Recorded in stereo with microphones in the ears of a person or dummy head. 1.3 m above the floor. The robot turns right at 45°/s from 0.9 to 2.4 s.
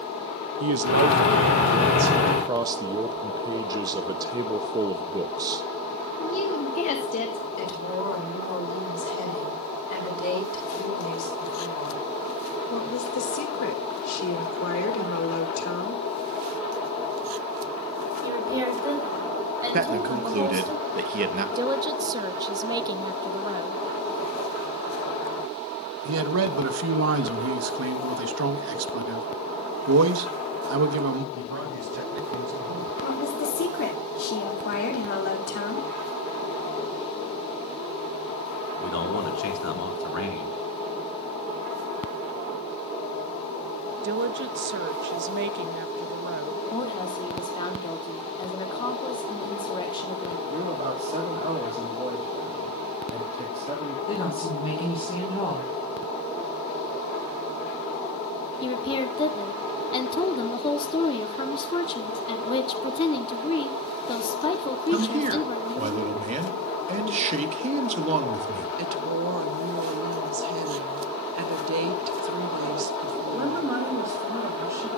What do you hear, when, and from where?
0.6 s a man speaking: 90° right, 0.6 m; by 5.7 s 20° right, 0.6 m
6.2 s a woman speaking: 40° left (ahead or behind), 1.8 m
7.6 s a woman speaking: 75° left (ahead or behind), 10 m
12.7 s a woman speaking: 90° left, 3.5 m
18.2 s a woman speaking: 10° right (ahead or behind), 4.5 m
19.7 s a man speaking: 45° right (ahead or behind), 1.1 m
21.6 s a woman speaking: 20° right (ahead or behind), 0.8 m
26.1 s a man speaking: 80° right, 1.3 m
31.3 s a man speaking: 80° right, 6.5 m
33.0 s a woman speaking: 65° left (ahead or behind), 3 m
38.8 s a man speaking: 85° left, 3 m
44.0 s a woman speaking: 55° right (ahead or behind), 0.8 m
46.7 s a woman speaking: 25° left (ahead or behind), 2.5 m
50.5 s a man speaking: 35° right (ahead or behind), 2.5 m
54.1 s a woman speaking: 30° left (ahead or behind), 5 m
58.6 s a woman speaking: 20° left (ahead or behind), 1.6 m
64.9 s a man speaking: 35° right (ahead or behind), 2 m
68.8 s a woman speaking: 75° right (ahead or behind), 1.8 m
73.2 s a woman speaking: 10° right (ahead or behind), 6 m